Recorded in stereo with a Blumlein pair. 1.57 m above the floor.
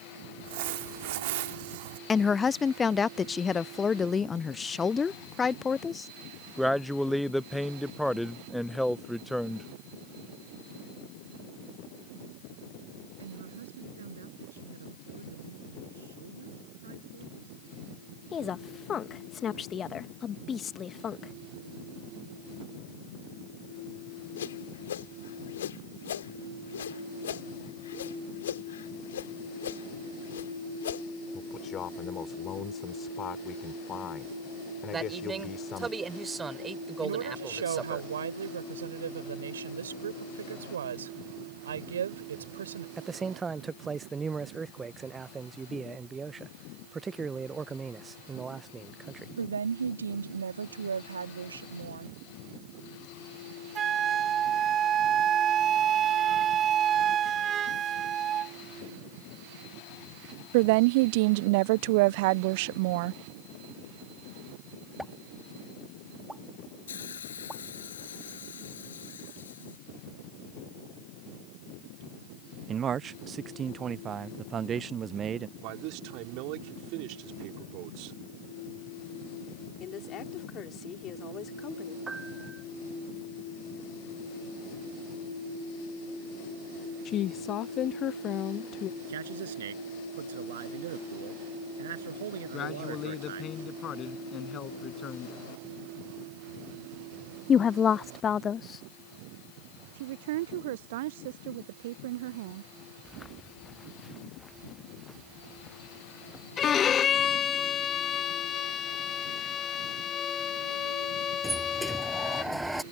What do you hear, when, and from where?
0.4 s crumpling: 50° right
2.1 s a woman speaking: 15° left
6.6 s a man speaking: straight ahead
13.2 s a woman speaking: 65° right
18.3 s a woman speaking: 20° left
24.4 s a whoosh: 65° left
31.3 s a man speaking: 25° left
34.9 s a man speaking: 15° right
37.0 s a woman speaking: 65° right
43.0 s a man speaking: 20° right
49.4 s a woman speaking: 70° right
53.8 s a flute: 30° right
60.5 s a woman speaking: 50° right
65.0 s a pop: straight ahead
66.9 s a hiss: 65° left
72.7 s a man speaking: 25° right
75.6 s a man speaking: 45° right
79.8 s a woman speaking: 30° left
82.1 s a piano: 15° right
87.0 s a woman speaking: 30° left
89.0 s a man speaking: 60° right
92.5 s a man speaking: 25° left
97.5 s a woman speaking: 20° left
99.9 s a woman speaking: 55° right
103.0 s footsteps: 5° left
106.6 s a violin: 20° left
111.4 s a sliding door: 5° right